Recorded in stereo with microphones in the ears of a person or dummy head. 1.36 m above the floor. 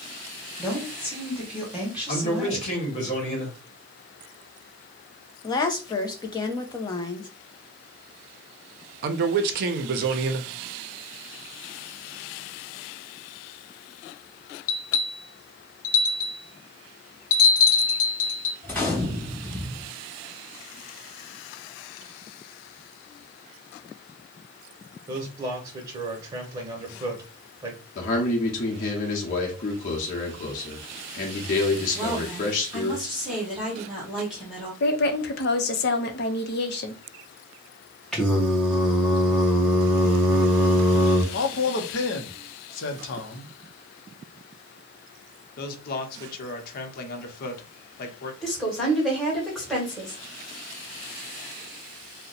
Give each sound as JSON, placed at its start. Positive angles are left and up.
{"t": 0.6, "sound": "a woman speaking", "side_deg": -10, "distance_m": 1.1}
{"t": 2.1, "sound": "a man speaking", "side_deg": 40, "distance_m": 1.4}
{"t": 5.4, "sound": "a woman speaking", "side_deg": 25, "distance_m": 0.6}
{"t": 9.0, "sound": "a man speaking", "side_deg": -60, "distance_m": 0.6}
{"t": 14.7, "sound": "a bell", "side_deg": 50, "distance_m": 0.7}
{"t": 18.6, "sound": "a gunshot", "side_deg": 15, "distance_m": 1.0}
{"t": 25.1, "sound": "a man speaking", "side_deg": -25, "distance_m": 0.8}
{"t": 27.9, "sound": "a man speaking", "side_deg": 50, "distance_m": 0.8}
{"t": 31.9, "sound": "a woman speaking", "side_deg": -5, "distance_m": 1.2}
{"t": 34.8, "sound": "a woman speaking", "side_deg": 55, "distance_m": 0.6}
{"t": 38.1, "sound": "singing", "side_deg": 0, "distance_m": 0.6}
{"t": 41.3, "sound": "a man speaking", "side_deg": 65, "distance_m": 0.7}
{"t": 45.6, "sound": "a man speaking", "side_deg": 55, "distance_m": 0.8}
{"t": 48.4, "sound": "a woman speaking", "side_deg": 0, "distance_m": 1.4}